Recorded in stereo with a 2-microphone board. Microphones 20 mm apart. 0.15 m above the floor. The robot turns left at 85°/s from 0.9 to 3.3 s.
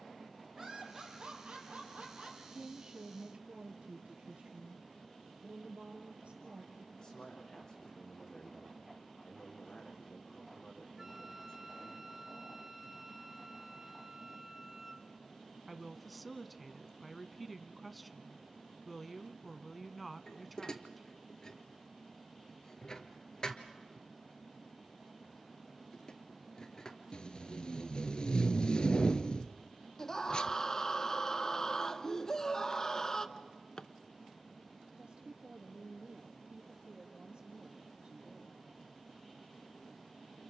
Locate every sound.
0.6 s laughter: 15° right, 4 m; by 2.3 s 130° right, 4 m
2.4 s a woman speaking: 10° right, 3 m; by 6.9 s 85° right, 3 m
7.0 s a man speaking: 35° left (ahead or behind), 8.5 m
11.0 s a flute: 15° right (ahead or behind), 1.0 m
15.7 s a woman speaking: centre (ahead or behind), 1.1 m
20.3 s dishes clattering: 30° left (ahead or behind), 1.8 m
27.1 s tape being pulled: 45° left (ahead or behind), 0.9 m
30.0 s a scream: 25° left (ahead or behind), 1.5 m
33.4 s a drawer: 35° left (ahead or behind), 0.6 m
35.0 s a woman speaking: 60° right (ahead or behind), 4 m